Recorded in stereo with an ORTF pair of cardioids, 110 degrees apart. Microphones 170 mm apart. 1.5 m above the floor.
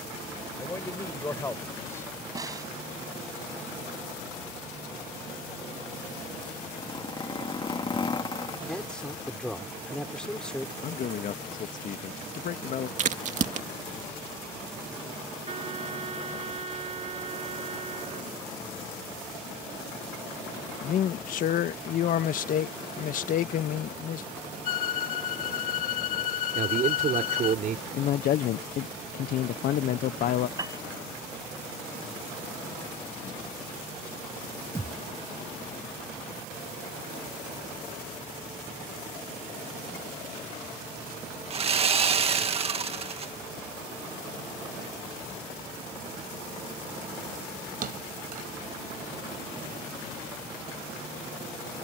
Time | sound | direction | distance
0.6 | a man speaking | 15° left | ?
2.4 | a snare drum | 20° right | ?
6.8 | a zipper | 30° left | ?
8.7 | a man speaking | 5° left | ?
10.8 | a man speaking | 50° left | ?
13.0 | a crack | 45° right | ?
15.5 | a trumpet | 35° right | ?
20.8 | a man speaking | 55° left | ?
24.6 | a violin | 60° left | ?
26.6 | a man speaking | 50° right | ?
27.9 | a man speaking | 65° left | ?
30.6 | a piano | 20° right | ?
34.8 | a thud | 15° right | ?
41.5 | sawing | 35° right | ?
47.8 | a thud | 60° right | ?